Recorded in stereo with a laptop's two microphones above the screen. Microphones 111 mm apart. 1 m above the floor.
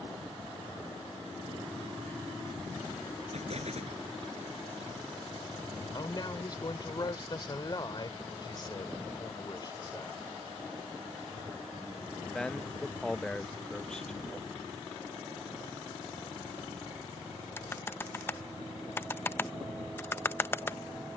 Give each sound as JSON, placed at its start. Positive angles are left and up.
{"t": 3.3, "sound": "an explosion", "side_deg": -65}
{"t": 5.9, "sound": "a man speaking", "side_deg": 40}
{"t": 12.3, "sound": "a man speaking", "side_deg": 5}
{"t": 17.6, "sound": "typing on a keyboard", "side_deg": 20}